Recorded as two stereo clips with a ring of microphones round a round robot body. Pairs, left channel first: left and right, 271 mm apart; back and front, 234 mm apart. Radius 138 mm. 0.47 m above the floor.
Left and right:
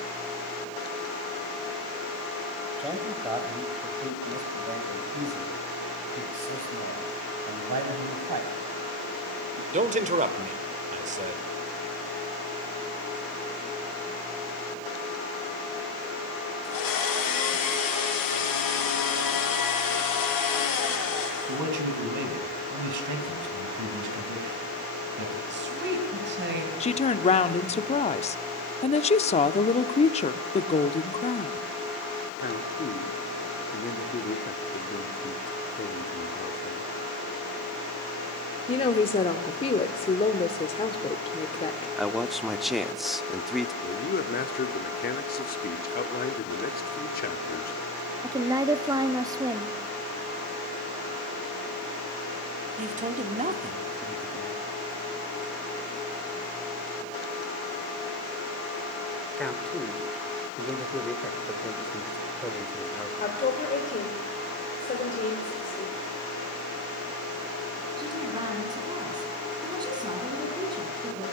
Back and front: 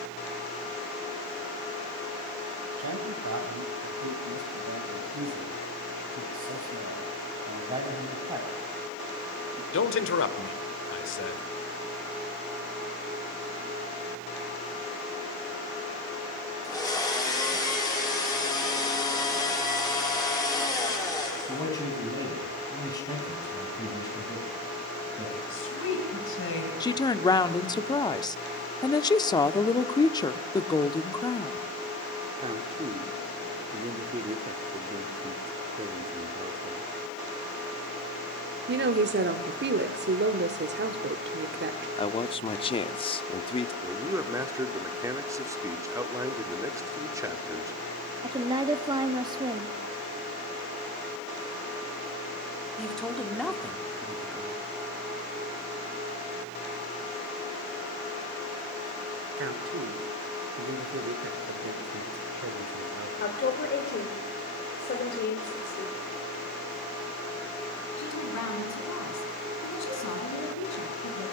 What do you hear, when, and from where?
2.8 s a man speaking: 10° right, 2.5 m; by 9.6 s 85° right, 3.5 m
9.7 s a man speaking: 150° right, 1.4 m
16.6 s a blender: 105° left, 6.5 m
21.5 s a man speaking: 105° right, 4.5 m
25.5 s a woman speaking: 140° right, 3 m
26.8 s a woman speaking: 125° left, 0.9 m
32.4 s a man speaking: 50° left, 1.5 m
38.7 s a woman speaking: 25° left, 1.1 m
42.0 s a man speaking: straight behind, 0.7 m
43.8 s a man speaking: 70° left, 1.5 m
48.2 s a woman speaking: 40° right, 0.7 m
52.8 s a man speaking: 95° right, 1.3 m
59.4 s a man speaking: 5° left, 1.6 m
63.2 s a woman speaking: 145° left, 2.5 m
68.0 s a woman speaking: 165° right, 5 m